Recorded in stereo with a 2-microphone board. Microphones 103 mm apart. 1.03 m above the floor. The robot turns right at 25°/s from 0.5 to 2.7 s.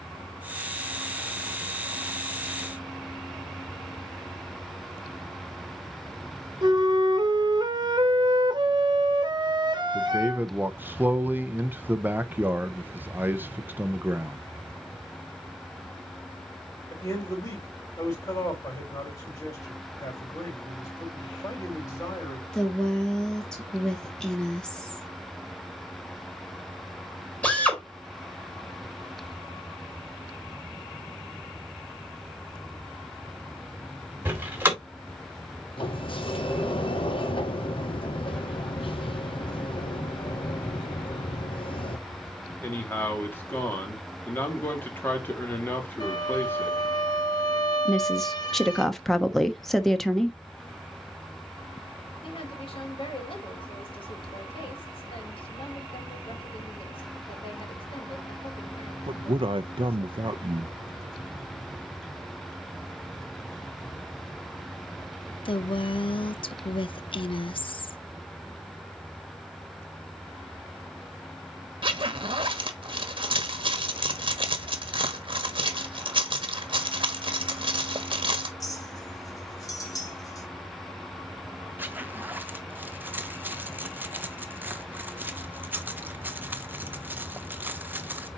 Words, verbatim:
David walked slowly into the backyard with his eyes fixed on the ground. At the end of the week, I was cut off by hypnotic suggestion. After Blake was put in fighting desire. The world within us. Anyhow, it's gone, and I'm going to try to earn enough to replace it. Missus Chitakov, probably, said the attorney. You had to be shown very little taste to suit their tastes, and none of them regretted in the least that they had extended a helping hand. What would I have done without you? The world within us.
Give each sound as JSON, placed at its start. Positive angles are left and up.
{"t": 6.6, "sound": "a flute", "side_deg": -40, "distance_m": 1.4}
{"t": 9.9, "sound": "a man speaking", "side_deg": -20, "distance_m": 0.8}
{"t": 16.9, "sound": "a man speaking", "side_deg": 30, "distance_m": 4.0}
{"t": 22.5, "sound": "a woman speaking", "side_deg": 5, "distance_m": 1.4}
{"t": 27.4, "sound": "a drill", "side_deg": 15, "distance_m": 4.0}
{"t": 34.2, "sound": "a door slam", "side_deg": -20, "distance_m": 2.5}
{"t": 35.8, "sound": "a sliding door", "side_deg": 50, "distance_m": 1.1}
{"t": 42.6, "sound": "a man speaking", "side_deg": 20, "distance_m": 2.5}
{"t": 46.0, "sound": "a violin", "side_deg": 40, "distance_m": 4.0}
{"t": 47.9, "sound": "a woman speaking", "side_deg": 5, "distance_m": 1.1}
{"t": 52.2, "sound": "a woman speaking", "side_deg": 55, "distance_m": 3.0}
{"t": 59.1, "sound": "a man speaking", "side_deg": -55, "distance_m": 0.5}
{"t": 65.5, "sound": "a woman speaking", "side_deg": 50, "distance_m": 0.5}
{"t": 71.8, "sound": "a zipper", "side_deg": -50, "distance_m": 1.3}
{"t": 78.6, "sound": "a clink", "side_deg": 35, "distance_m": 1.6}
{"t": 81.8, "sound": "a zipper", "side_deg": -15, "distance_m": 0.8}